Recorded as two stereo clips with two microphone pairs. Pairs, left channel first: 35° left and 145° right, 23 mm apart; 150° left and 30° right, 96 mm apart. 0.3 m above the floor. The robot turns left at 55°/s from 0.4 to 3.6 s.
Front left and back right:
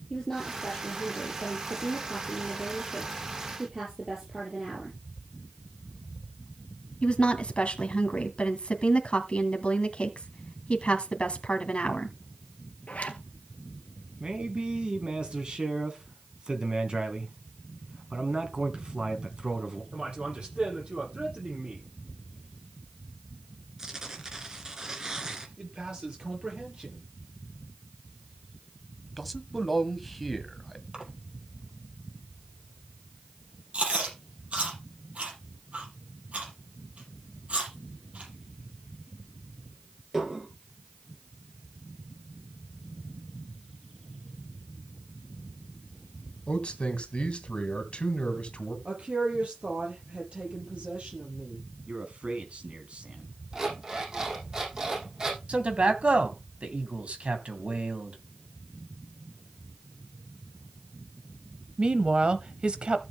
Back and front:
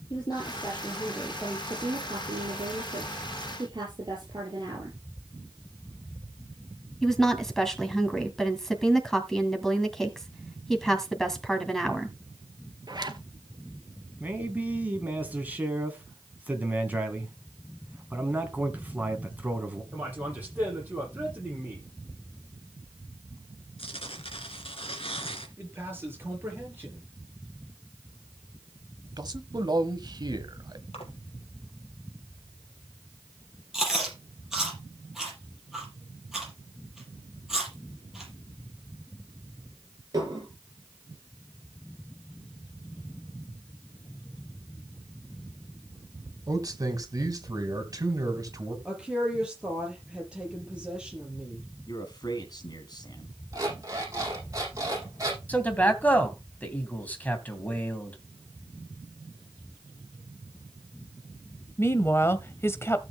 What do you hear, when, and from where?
0.1 s a woman speaking: 105° left, 9 m; by 5.0 s 70° right, 9 m
7.0 s a woman speaking: 70° left, 1.8 m
12.9 s a zipper: 15° left, 1.7 m
14.2 s a man speaking: 100° right, 3 m
19.9 s a man speaking: 100° right, 10 m
23.8 s tearing paper: 150° left, 2.5 m
25.6 s a man speaking: 95° right, 7.5 m
29.2 s a man speaking: 55° right, 1.4 m
30.9 s a splash: 155° left, 4 m
33.7 s chewing: 115° right, 6.5 m
40.1 s dishes clattering: 75° right, 4.5 m
46.5 s a man speaking: 10° left, 2.5 m
48.9 s a woman speaking: 110° right, 6.5 m
51.9 s a man speaking: 170° right, 3 m
53.5 s an alarm clock: 80° right, 6.5 m
55.5 s a man speaking: 140° right, 2.5 m
61.8 s a woman speaking: 155° right, 1.2 m